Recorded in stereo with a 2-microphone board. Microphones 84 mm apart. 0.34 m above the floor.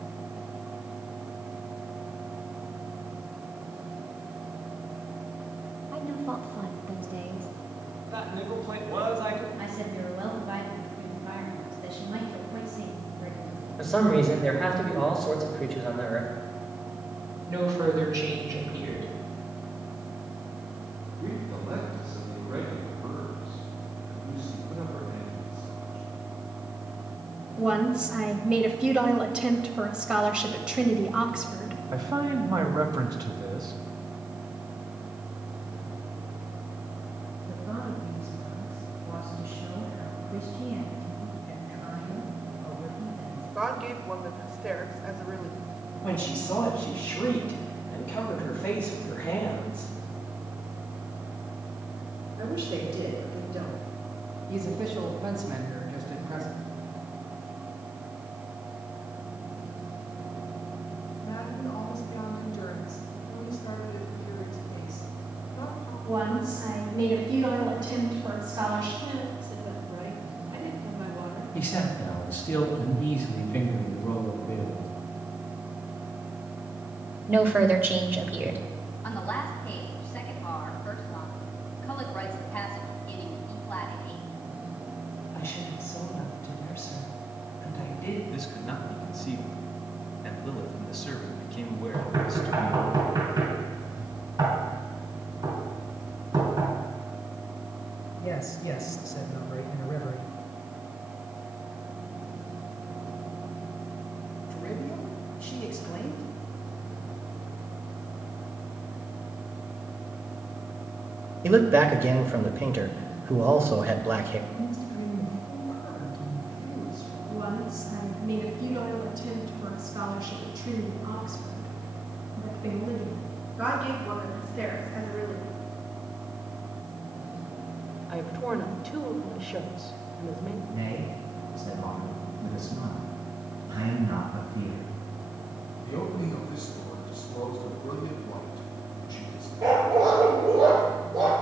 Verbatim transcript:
I had no fault to find those days. That nickel plate was, I could... I said they were well provided with food environments, that she might feel quite safe and free. For some reason, there have to be all sorts of creatures on the earth. No further change appeared. We collect some irregular birds. Lucy put up her hands. Once, I made a futile attempt for a scholarship at Trinity, Oxford. I find my reference to this. The thought of these months was to show how Christianity can triumph over heathen. God gave woman hysterics as a relief. When she saw it, she shrieked and covered her face with her hands. I wish they did, but they don't. He's official fence mender, just at present. Madden almost beyond endurance. Only started at Fury's pace. Once, I made a futile attempt for a scholarship. Right? I didn't have my water. He sat down, still uneasily fingering the roll of bills. No further change appeared. On the last page, second bar, first line, Kullak writes a passage beginning with E flat and eight. I should have sold up to nurse her, and I did. This could not be conceivable, and Lilith and the servant became aware of this to be Yes, yes, said Mowbray in a reverie. Trivial? She exclaimed. He looked back again from the painter, who also had black hair. Once, I made a futile attempt for a scholarship at Trinity, Oxford, but failed again. God gave woman hysterics as a relief. I have torn up two of my shirts, and as many... Nay, said Margaret with a smile. I am not afeard. The opening of this door disclosed a brilliant light, which she discovered.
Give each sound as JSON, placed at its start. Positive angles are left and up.
{"t": 5.9, "sound": "a woman speaking", "side_deg": -25, "distance_m": 1.2}
{"t": 8.1, "sound": "a man speaking", "side_deg": -60, "distance_m": 2.0}
{"t": 9.6, "sound": "a woman speaking", "side_deg": -60, "distance_m": 4.5}
{"t": 13.8, "sound": "a man speaking", "side_deg": 5, "distance_m": 1.6}
{"t": 17.5, "sound": "a woman speaking", "side_deg": -40, "distance_m": 4.5}
{"t": 21.2, "sound": "a man speaking", "side_deg": -60, "distance_m": 3.0}
{"t": 27.6, "sound": "a woman speaking", "side_deg": -10, "distance_m": 1.4}
{"t": 31.9, "sound": "a man speaking", "side_deg": -50, "distance_m": 1.3}
{"t": 37.5, "sound": "a woman speaking", "side_deg": -30, "distance_m": 3.5}
{"t": 43.5, "sound": "a woman speaking", "side_deg": -10, "distance_m": 0.9}
{"t": 46.0, "sound": "a woman speaking", "side_deg": 20, "distance_m": 5.5}
{"t": 52.4, "sound": "a woman speaking", "side_deg": -70, "distance_m": 4.5}
{"t": 54.5, "sound": "a man speaking", "side_deg": -50, "distance_m": 2.5}
{"t": 61.2, "sound": "a woman speaking", "side_deg": 50, "distance_m": 4.0}
{"t": 66.0, "sound": "a woman speaking", "side_deg": -55, "distance_m": 2.5}
{"t": 69.0, "sound": "a woman speaking", "side_deg": -65, "distance_m": 3.5}
{"t": 71.5, "sound": "a man speaking", "side_deg": 25, "distance_m": 3.0}
{"t": 77.3, "sound": "a woman speaking", "side_deg": -20, "distance_m": 1.1}
{"t": 79.0, "sound": "a woman speaking", "side_deg": 20, "distance_m": 2.5}
{"t": 85.3, "sound": "a woman speaking", "side_deg": 30, "distance_m": 2.5}
{"t": 88.3, "sound": "a man speaking", "side_deg": 5, "distance_m": 1.9}
{"t": 91.9, "sound": "knocking", "side_deg": -60, "distance_m": 3.0}
{"t": 98.2, "sound": "a man speaking", "side_deg": 40, "distance_m": 1.4}
{"t": 104.5, "sound": "a man speaking", "side_deg": 15, "distance_m": 3.0}
{"t": 111.4, "sound": "a man speaking", "side_deg": -30, "distance_m": 0.9}
{"t": 114.5, "sound": "a woman speaking", "side_deg": 55, "distance_m": 5.5}
{"t": 117.3, "sound": "a woman speaking", "side_deg": -60, "distance_m": 3.5}
{"t": 123.6, "sound": "a woman speaking", "side_deg": -15, "distance_m": 5.0}
{"t": 128.1, "sound": "a woman speaking", "side_deg": -10, "distance_m": 0.9}
{"t": 130.7, "sound": "a man speaking", "side_deg": -65, "distance_m": 4.0}
{"t": 135.8, "sound": "a man speaking", "side_deg": 55, "distance_m": 4.0}
{"t": 139.6, "sound": "a dog barking", "side_deg": -55, "distance_m": 5.5}